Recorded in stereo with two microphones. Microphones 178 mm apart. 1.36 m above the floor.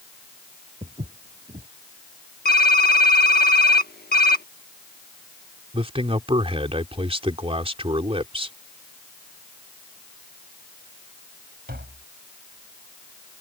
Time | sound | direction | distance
0.8 | footsteps | 45° right (ahead or behind) | ?
2.5 | typing on a keyboard | 70° left (ahead or behind) | ?
5.7 | a man speaking | 35° right (ahead or behind) | ?
11.7 | tapping | 75° right (ahead or behind) | ?